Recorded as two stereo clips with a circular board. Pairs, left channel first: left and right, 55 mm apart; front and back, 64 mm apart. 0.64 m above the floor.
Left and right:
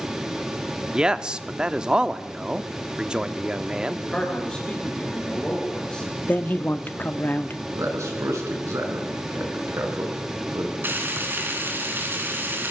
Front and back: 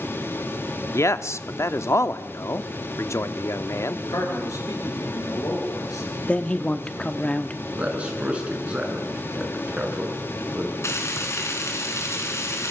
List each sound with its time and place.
0.9 s a man speaking: 20° right, 1.0 m
4.1 s a man speaking: 20° left, 9 m
6.3 s a man speaking: 60° left, 1.1 m
7.7 s a man speaking: 110° right, 7 m
10.8 s frying: 40° right, 4.5 m